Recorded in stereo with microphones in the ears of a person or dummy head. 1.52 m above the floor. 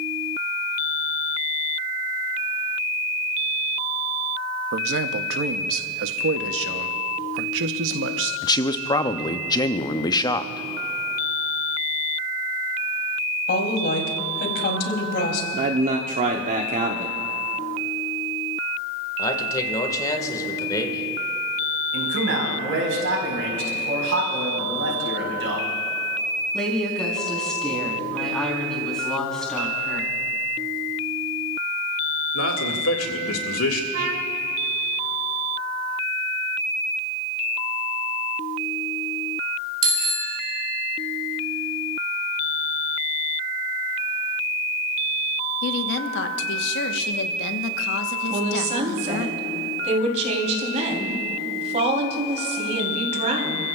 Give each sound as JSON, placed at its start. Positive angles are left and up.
{"t": 4.7, "sound": "a man speaking", "side_deg": -65, "distance_m": 0.8}
{"t": 8.4, "sound": "a man speaking", "side_deg": 15, "distance_m": 0.5}
{"t": 13.5, "sound": "a woman speaking", "side_deg": 65, "distance_m": 3.0}
{"t": 15.5, "sound": "a man speaking", "side_deg": -45, "distance_m": 0.8}
{"t": 19.2, "sound": "a man speaking", "side_deg": 25, "distance_m": 1.7}
{"t": 21.9, "sound": "a man speaking", "side_deg": -80, "distance_m": 4.5}
{"t": 26.5, "sound": "a woman speaking", "side_deg": -5, "distance_m": 3.5}
{"t": 32.3, "sound": "a man speaking", "side_deg": 75, "distance_m": 2.0}
{"t": 33.9, "sound": "a trumpet", "side_deg": -80, "distance_m": 1.5}
{"t": 39.8, "sound": "a bicycle bell", "side_deg": -55, "distance_m": 3.0}
{"t": 45.6, "sound": "a woman speaking", "side_deg": 70, "distance_m": 1.1}
{"t": 48.3, "sound": "a woman speaking", "side_deg": -35, "distance_m": 3.5}